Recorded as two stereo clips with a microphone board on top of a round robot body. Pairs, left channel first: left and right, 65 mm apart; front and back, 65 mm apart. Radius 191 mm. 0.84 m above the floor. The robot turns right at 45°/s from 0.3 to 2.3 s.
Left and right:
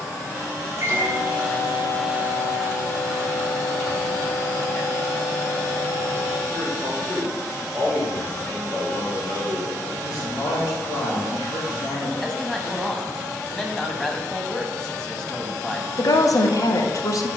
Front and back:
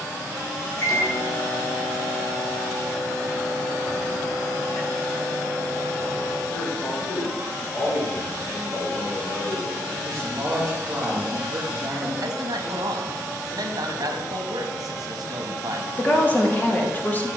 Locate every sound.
0.8 s a microwave: 50° right, 3.5 m; by 6.4 s 20° left, 3.5 m
6.5 s a man speaking: 20° left, 2.5 m
10.0 s a man speaking: 105° left, 2.5 m
12.2 s a man speaking: 170° left, 1.6 m
16.0 s a woman speaking: 60° left, 1.7 m